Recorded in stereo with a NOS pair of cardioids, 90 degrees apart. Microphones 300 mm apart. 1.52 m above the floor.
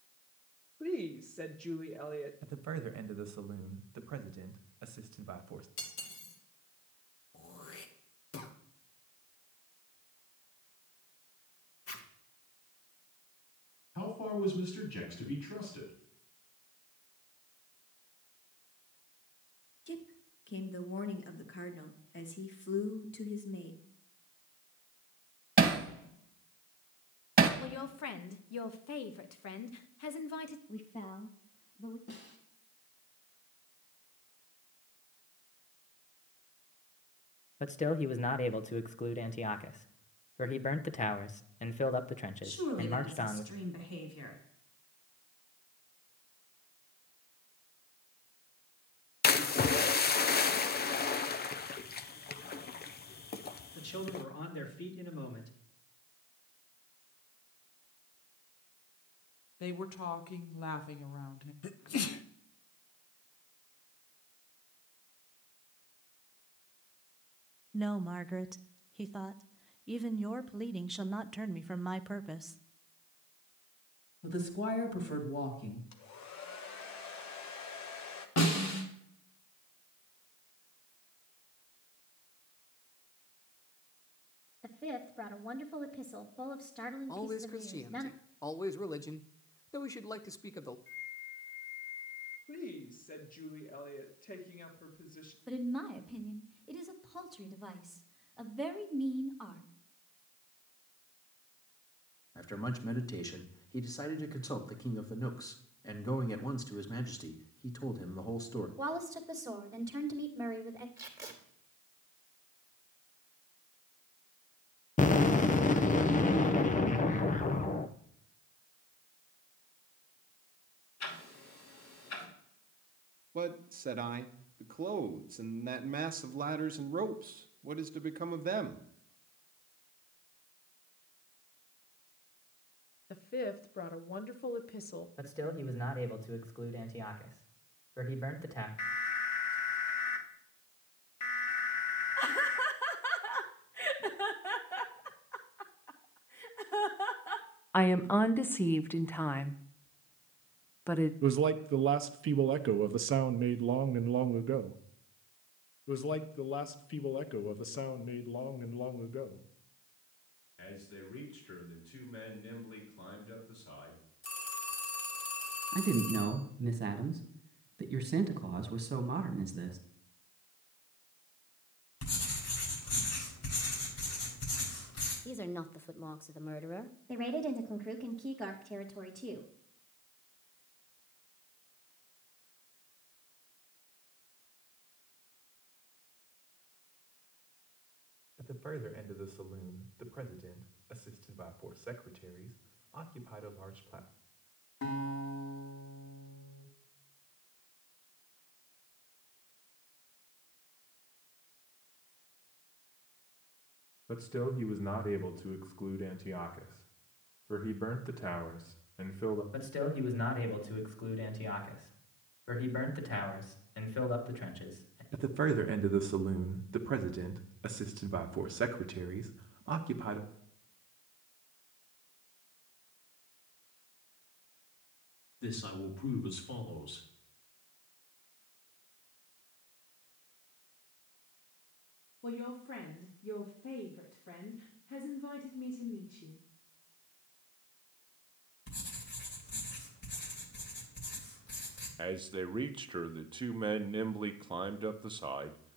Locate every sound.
0.8 s a woman speaking: 5° left, 0.9 m
2.4 s a man speaking: 70° right, 1.1 m
5.8 s cutlery clinking: 65° left, 2.5 m
7.3 s throat clearing: 50° left, 1.4 m
11.9 s a zipper: 50° left, 2 m
13.9 s a man speaking: 65° left, 4 m
19.9 s a woman speaking: 40° left, 1.9 m
25.6 s hammering: 30° right, 1.7 m
27.6 s a woman speaking: 65° left, 1.1 m
30.7 s a woman speaking: 25° left, 1.7 m
32.1 s a snare drum: 40° left, 2.5 m
37.6 s a man speaking: 25° left, 0.9 m
42.4 s a woman speaking: 65° left, 4 m
49.2 s a splash: 35° left, 0.6 m
53.8 s a man speaking: 60° left, 2.5 m
59.6 s a woman speaking: 65° left, 1.0 m
61.6 s a sneeze: 55° left, 0.7 m
67.7 s a woman speaking: straight ahead, 0.6 m
74.2 s a woman speaking: 40° left, 2.5 m
75.9 s a hair dryer: 70° left, 1.2 m
78.4 s a snare drum: 70° left, 4.5 m
84.6 s a woman speaking: straight ahead, 1.8 m
87.1 s a man speaking: 10° left, 0.7 m
90.9 s a flute: 45° left, 1.0 m
92.5 s a woman speaking: 30° left, 2 m
95.5 s a woman speaking: straight ahead, 1.8 m
102.3 s a man speaking: 15° left, 1.9 m
108.8 s a woman speaking: 10° right, 2 m
111.0 s tape being pulled: 10° right, 2.5 m
115.0 s an explosion: 25° left, 0.8 m
121.0 s ticking: 70° left, 3.5 m
123.3 s a man speaking: 30° right, 1.0 m
133.1 s a woman speaking: 35° left, 0.8 m
135.2 s a man speaking: 10° left, 2 m
138.8 s an alarm: 65° left, 1.8 m
142.2 s laughter: 10° left, 1.8 m
147.7 s a woman speaking: 5° left, 0.7 m
151.2 s a man speaking: 45° right, 0.7 m
155.9 s a man speaking: 50° left, 1.1 m
160.6 s a man speaking: 65° left, 3.5 m
164.2 s a phone ringing: 60° left, 3.5 m
165.7 s a man speaking: 35° right, 1.7 m
172.0 s writing: 60° left, 4 m
175.2 s a woman speaking: 10° left, 0.9 m
177.1 s a woman speaking: straight ahead, 1.7 m
188.4 s a man speaking: 5° right, 2 m
194.8 s a guitar: 55° left, 2.5 m
204.1 s a man speaking: 15° left, 1.4 m
209.5 s a man speaking: 60° left, 3 m
215.1 s a man speaking: 45° right, 1.0 m
225.4 s a man speaking: 65° left, 3 m
232.2 s a woman speaking: 60° left, 2.5 m
238.7 s writing: 40° left, 2.5 m
242.0 s a man speaking: 15° right, 1.0 m